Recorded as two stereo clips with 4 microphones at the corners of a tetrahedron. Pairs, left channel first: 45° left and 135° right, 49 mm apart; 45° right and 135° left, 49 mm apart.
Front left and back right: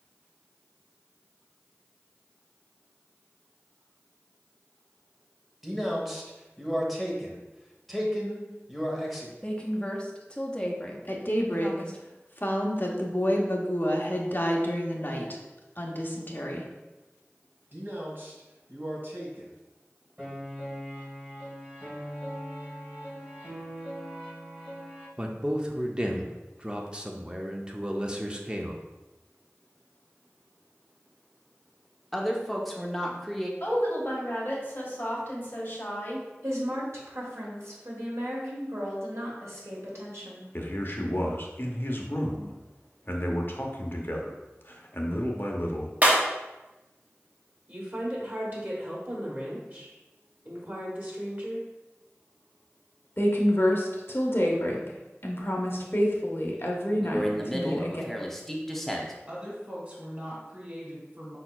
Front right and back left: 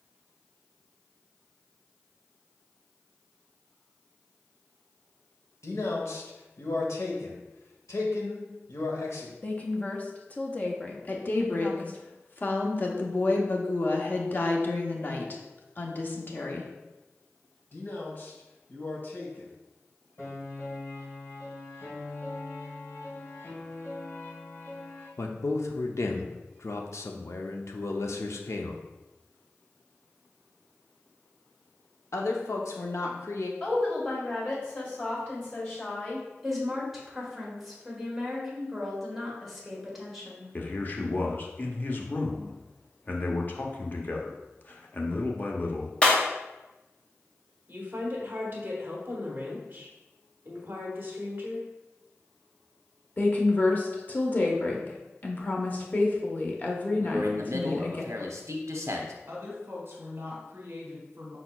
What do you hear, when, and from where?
5.6 s a man speaking: 45° right, 0.9 m
9.4 s a woman speaking: 10° right, 0.6 m
11.1 s a woman speaking: straight ahead, 0.7 m
17.7 s a man speaking: 90° right, 1.5 m
20.2 s a piano: 70° right, 1.9 m
25.2 s a man speaking: 65° right, 0.5 m
32.1 s a woman speaking: 40° right, 0.7 m
33.6 s a woman speaking: 5° right, 2 m
36.4 s a woman speaking: 140° right, 1.3 m
40.5 s a man speaking: 5° left, 0.7 m
46.0 s breaking glass: 105° right, 0.9 m
47.7 s a woman speaking: straight behind, 1.2 m
53.2 s a woman speaking: 10° left, 0.8 m
57.0 s a man speaking: 130° left, 0.7 m
59.3 s a woman speaking: 170° left, 1.5 m